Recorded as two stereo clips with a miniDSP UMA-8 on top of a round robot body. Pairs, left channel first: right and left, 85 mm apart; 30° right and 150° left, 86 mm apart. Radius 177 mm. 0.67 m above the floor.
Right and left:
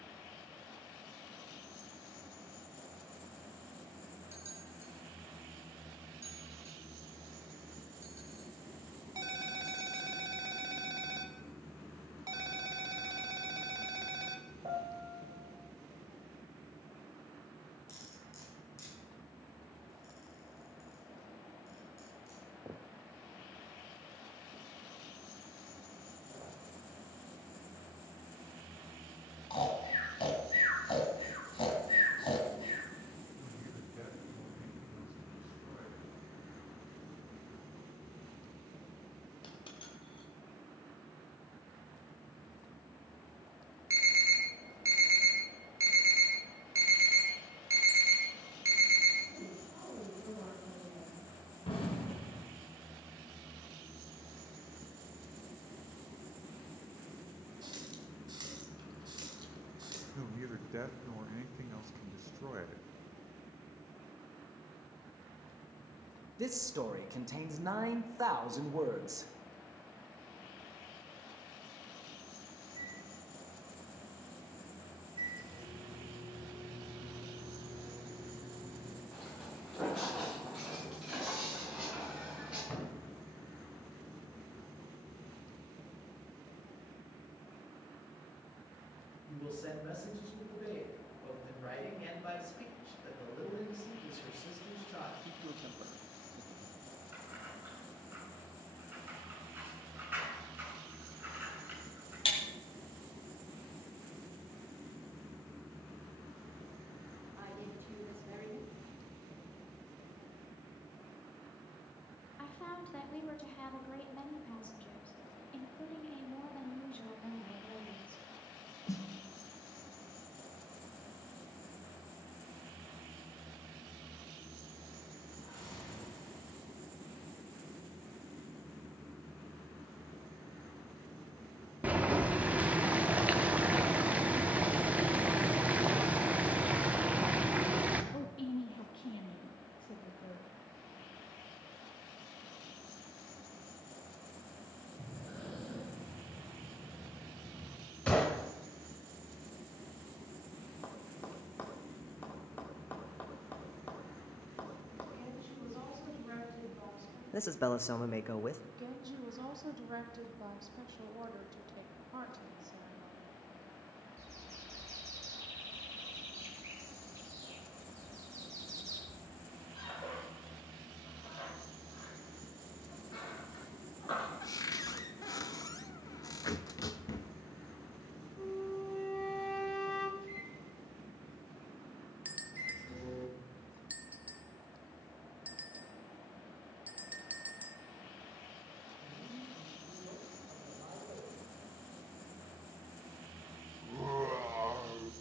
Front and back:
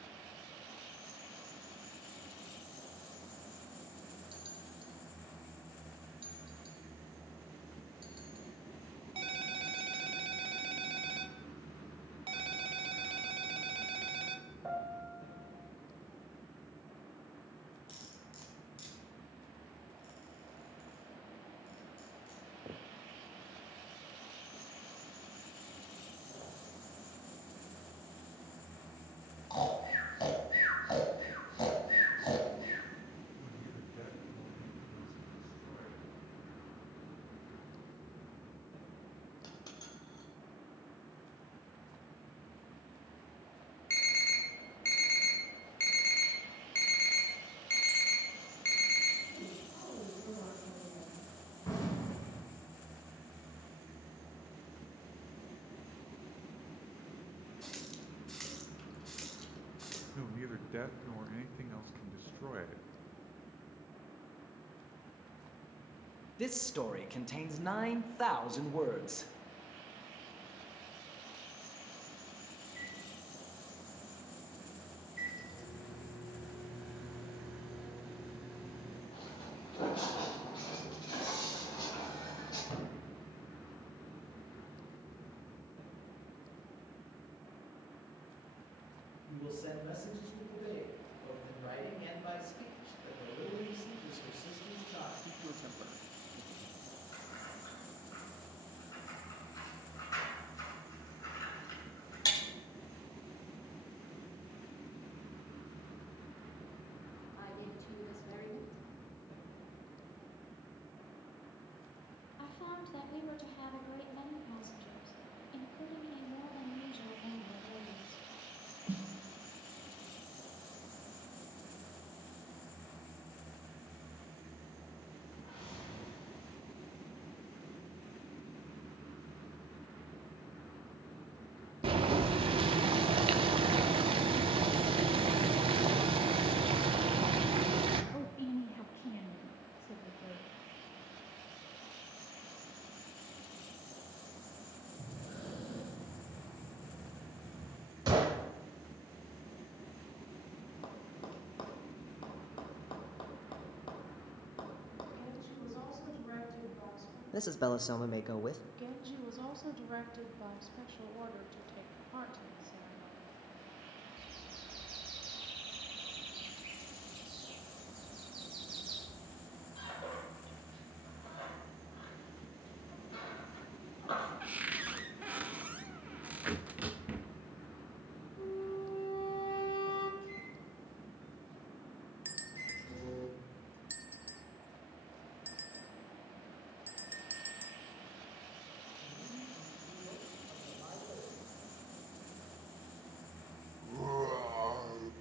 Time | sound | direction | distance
4.3 | a bell | 150° left | 2 m
9.2 | a ringtone | 140° left | 0.5 m
14.6 | a piano | 75° left | 2.5 m
17.9 | cutlery clinking | 35° right | 3.5 m
22.6 | footsteps | 150° left | 0.7 m
29.5 | snoring | 65° right | 1.4 m
33.4 | a man speaking | 15° left | 5 m
39.4 | a dropped coin | 70° right | 2 m
43.9 | an alarm | 30° left | 4.5 m
49.3 | a woman speaking | 15° left | 6 m
51.6 | an explosion | 80° right | 3 m
57.6 | a running tap | 55° left | 1.7 m
60.1 | a man speaking | 100° left | 0.8 m
66.4 | a man speaking | 55° left | 1.3 m
72.7 | a microwave | 65° left | 3.5 m
79.1 | footsteps | 15° right | 4.5 m
82.7 | a thud | 15° right | 4 m
89.3 | a man speaking | 20° right | 9 m
95.2 | a man speaking | 105° left | 1.2 m
97.1 | keys jangling | 20° left | 6.5 m
102.2 | breaking glass | 75° right | 2.5 m
107.4 | a woman speaking | 25° left | 3 m
112.4 | a woman speaking | 15° right | 1.7 m
118.9 | a snare drum | 140° right | 1.0 m
125.4 | a whoosh | 45° right | 3 m
131.8 | boiling | 165° left | 0.7 m
138.1 | a woman speaking | 90° right | 1.1 m
145.0 | breathing | 10° right | 4 m
148.1 | a gunshot | 170° right | 0.6 m
150.8 | tapping | 20° right | 2 m
155.1 | a woman speaking | 20° left | 6.5 m
157.3 | a man speaking | 40° right | 0.8 m
158.8 | a woman speaking | 125° left | 1.6 m
164.2 | a bird | 145° left | 2.5 m
169.1 | a squeak | 50° right | 4.5 m
174.4 | a cupboard door | 135° right | 0.5 m
178.4 | a flute | 5° right | 1.2 m
180.2 | a microwave | 15° right | 8 m
182.2 | a bell | 130° left | 1.0 m
189.0 | a man speaking | 85° left | 3.5 m
193.8 | laughter | 140° left | 0.9 m